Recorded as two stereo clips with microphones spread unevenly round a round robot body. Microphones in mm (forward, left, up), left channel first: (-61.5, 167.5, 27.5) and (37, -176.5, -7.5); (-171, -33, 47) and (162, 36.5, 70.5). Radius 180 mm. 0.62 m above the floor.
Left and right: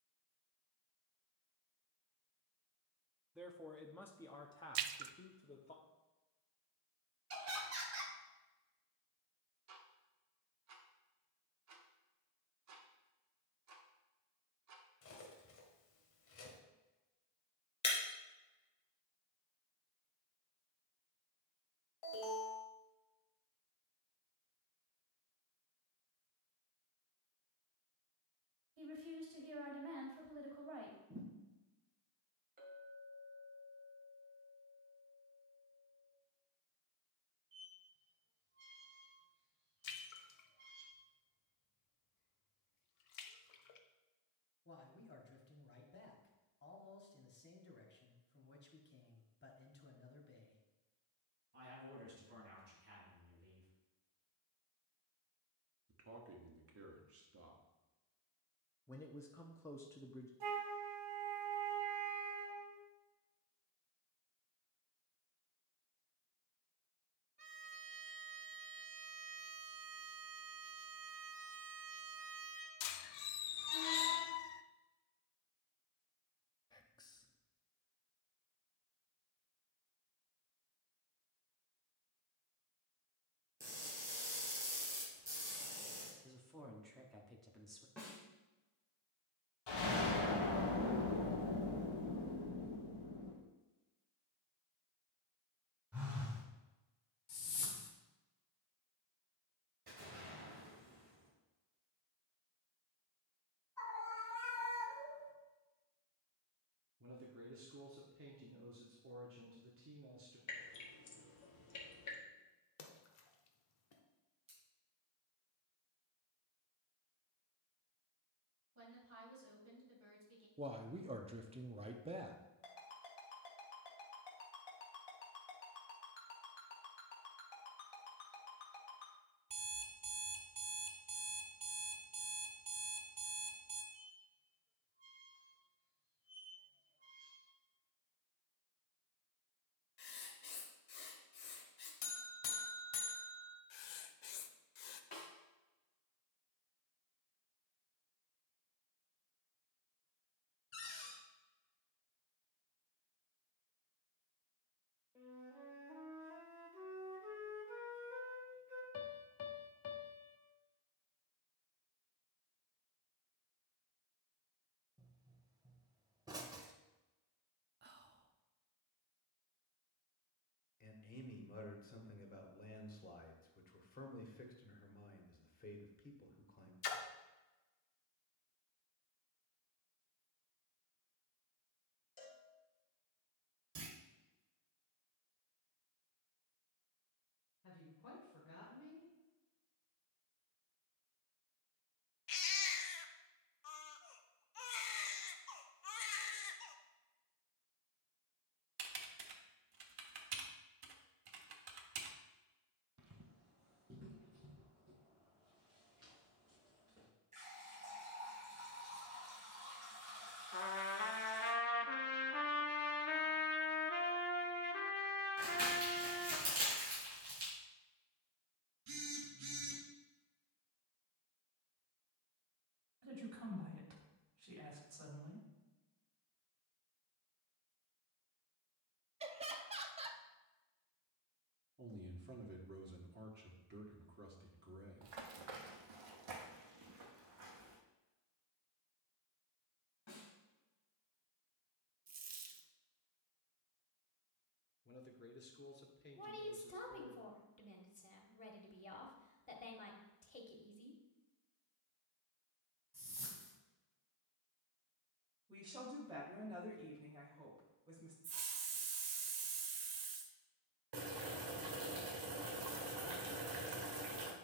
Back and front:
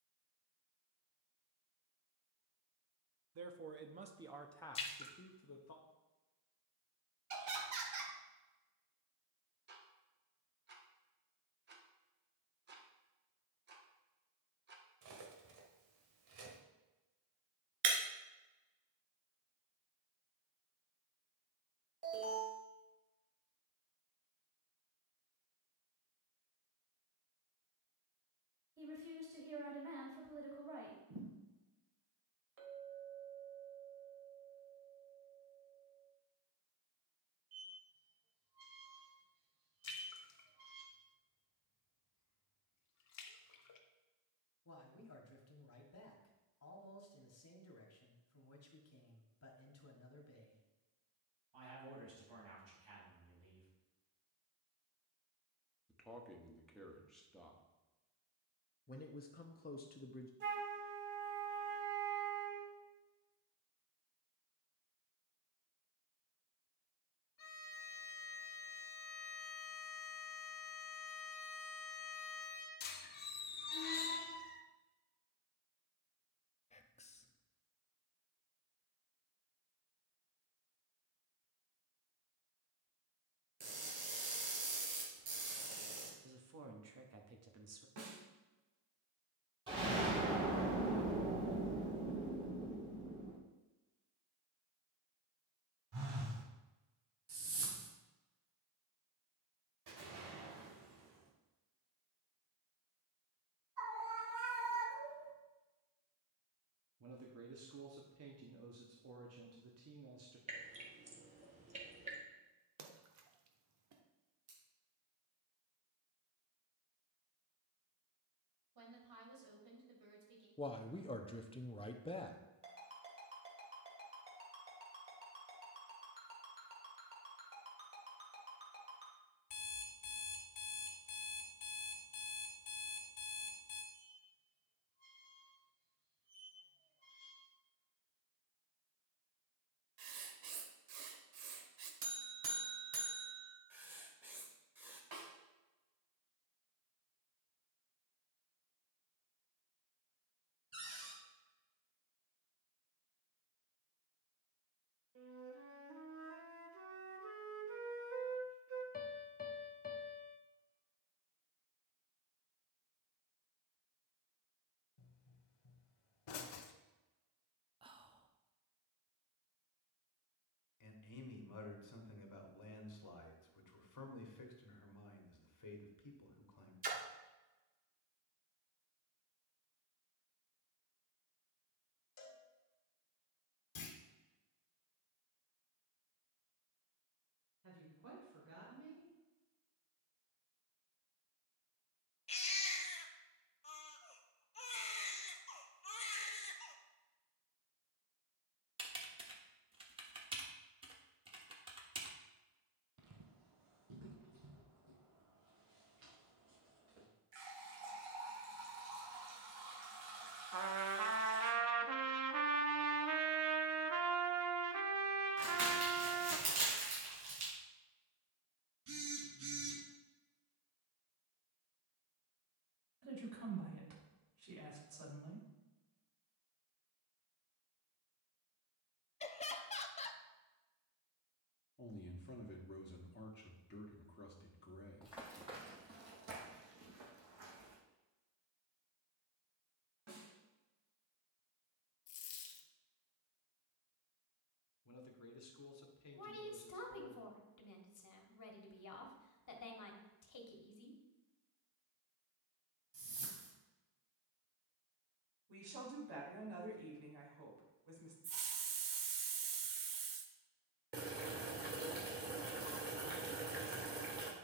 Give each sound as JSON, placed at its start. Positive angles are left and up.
{"t": 3.4, "sound": "a man speaking", "azimuth_deg": 5, "distance_m": 1.0}
{"t": 4.8, "sound": "a splash", "azimuth_deg": -95, "distance_m": 0.5}
{"t": 7.3, "sound": "laughter", "azimuth_deg": -25, "distance_m": 2.5}
{"t": 9.7, "sound": "ticking", "azimuth_deg": -45, "distance_m": 1.3}
{"t": 15.0, "sound": "cutlery clinking", "azimuth_deg": 50, "distance_m": 1.6}
{"t": 17.8, "sound": "breaking glass", "azimuth_deg": 30, "distance_m": 2.0}
{"t": 22.0, "sound": "an alarm", "azimuth_deg": 80, "distance_m": 2.5}
{"t": 28.8, "sound": "a woman speaking", "azimuth_deg": -60, "distance_m": 2.0}
{"t": 31.1, "sound": "a thud", "azimuth_deg": -5, "distance_m": 4.0}
{"t": 32.6, "sound": "a clink", "azimuth_deg": -10, "distance_m": 2.5}
{"t": 37.5, "sound": "a squeak", "azimuth_deg": -10, "distance_m": 2.0}
{"t": 39.8, "sound": "a splash", "azimuth_deg": 145, "distance_m": 1.0}
{"t": 44.6, "sound": "a man speaking", "azimuth_deg": 165, "distance_m": 1.8}
{"t": 51.5, "sound": "a man speaking", "azimuth_deg": -10, "distance_m": 4.0}
{"t": 55.9, "sound": "a man speaking", "azimuth_deg": -85, "distance_m": 1.5}
{"t": 58.9, "sound": "a man speaking", "azimuth_deg": -170, "distance_m": 0.8}
{"t": 60.4, "sound": "a flute", "azimuth_deg": -50, "distance_m": 1.4}
{"t": 67.4, "sound": "a violin", "azimuth_deg": -135, "distance_m": 1.9}
{"t": 72.8, "sound": "a squeak", "azimuth_deg": 130, "distance_m": 0.6}
{"t": 76.7, "sound": "whispering", "azimuth_deg": 180, "distance_m": 0.7}
{"t": 83.6, "sound": "crushing", "azimuth_deg": 10, "distance_m": 3.5}
{"t": 86.2, "sound": "a woman speaking", "azimuth_deg": 10, "distance_m": 1.4}
{"t": 88.0, "sound": "a snare drum", "azimuth_deg": 15, "distance_m": 3.0}
{"t": 89.7, "sound": "an explosion", "azimuth_deg": 85, "distance_m": 3.0}
{"t": 95.9, "sound": "a phone buzzing", "azimuth_deg": 10, "distance_m": 3.0}
{"t": 97.3, "sound": "a whoosh", "azimuth_deg": 65, "distance_m": 1.9}
{"t": 99.9, "sound": "an explosion", "azimuth_deg": -10, "distance_m": 4.0}
{"t": 103.8, "sound": "a scream", "azimuth_deg": 20, "distance_m": 5.0}
{"t": 107.0, "sound": "a man speaking", "azimuth_deg": -30, "distance_m": 1.3}
{"t": 110.5, "sound": "dripping", "azimuth_deg": 80, "distance_m": 1.7}
{"t": 112.8, "sound": "a splash", "azimuth_deg": 55, "distance_m": 1.1}
{"t": 114.5, "sound": "scissors", "azimuth_deg": 0, "distance_m": 4.0}
{"t": 118.8, "sound": "a woman speaking", "azimuth_deg": -20, "distance_m": 3.5}
{"t": 120.6, "sound": "a man speaking", "azimuth_deg": -120, "distance_m": 0.8}
{"t": 122.6, "sound": "a ringtone", "azimuth_deg": 85, "distance_m": 2.0}
{"t": 129.5, "sound": "an alarm clock", "azimuth_deg": -145, "distance_m": 1.8}
{"t": 133.9, "sound": "a squeak", "azimuth_deg": -10, "distance_m": 4.5}
{"t": 140.0, "sound": "writing", "azimuth_deg": 45, "distance_m": 1.1}
{"t": 142.0, "sound": "a buzzer", "azimuth_deg": 65, "distance_m": 1.8}
{"t": 143.7, "sound": "writing", "azimuth_deg": 95, "distance_m": 0.7}
{"t": 145.1, "sound": "a snare drum", "azimuth_deg": 35, "distance_m": 4.5}
{"t": 150.7, "sound": "a cupboard door", "azimuth_deg": 85, "distance_m": 3.0}
{"t": 155.2, "sound": "a flute", "azimuth_deg": 0, "distance_m": 1.3}
{"t": 158.9, "sound": "a piano", "azimuth_deg": 145, "distance_m": 1.0}
{"t": 165.0, "sound": "a pop", "azimuth_deg": -155, "distance_m": 1.0}
{"t": 167.8, "sound": "whispering", "azimuth_deg": -60, "distance_m": 0.8}
{"t": 170.8, "sound": "a man speaking", "azimuth_deg": 175, "distance_m": 1.5}
{"t": 176.8, "sound": "a splash", "azimuth_deg": 80, "distance_m": 1.2}
{"t": 182.2, "sound": "a cowbell", "azimuth_deg": 175, "distance_m": 1.6}
{"t": 183.8, "sound": "a clunk", "azimuth_deg": -130, "distance_m": 1.4}
{"t": 187.6, "sound": "a woman speaking", "azimuth_deg": 55, "distance_m": 2.5}
{"t": 192.3, "sound": "a baby crying", "azimuth_deg": 125, "distance_m": 0.9}
{"t": 198.8, "sound": "typing on a keyboard", "azimuth_deg": -65, "distance_m": 1.4}
{"t": 203.0, "sound": "footsteps", "azimuth_deg": -25, "distance_m": 1.5}
{"t": 207.3, "sound": "a running tap", "azimuth_deg": 0, "distance_m": 3.0}
{"t": 210.5, "sound": "a trumpet", "azimuth_deg": 45, "distance_m": 0.9}
{"t": 215.4, "sound": "crumpling", "azimuth_deg": -5, "distance_m": 5.0}
{"t": 218.9, "sound": "a phone buzzing", "azimuth_deg": -40, "distance_m": 2.5}
{"t": 223.0, "sound": "a woman speaking", "azimuth_deg": -30, "distance_m": 3.0}
{"t": 229.2, "sound": "laughter", "azimuth_deg": -120, "distance_m": 0.8}
{"t": 231.8, "sound": "a man speaking", "azimuth_deg": -120, "distance_m": 1.5}
{"t": 235.0, "sound": "running footsteps", "azimuth_deg": -80, "distance_m": 1.3}
{"t": 240.1, "sound": "a snare drum", "azimuth_deg": 55, "distance_m": 3.5}
{"t": 242.1, "sound": "a dropped coin", "azimuth_deg": -140, "distance_m": 0.9}
{"t": 244.8, "sound": "a man speaking", "azimuth_deg": 165, "distance_m": 1.5}
{"t": 246.2, "sound": "a woman speaking", "azimuth_deg": 175, "distance_m": 1.7}
{"t": 252.9, "sound": "a whoosh", "azimuth_deg": 10, "distance_m": 3.0}
{"t": 255.5, "sound": "a woman speaking", "azimuth_deg": 0, "distance_m": 3.5}
{"t": 258.2, "sound": "a hiss", "azimuth_deg": -25, "distance_m": 1.1}
{"t": 260.9, "sound": "boiling", "azimuth_deg": -50, "distance_m": 2.5}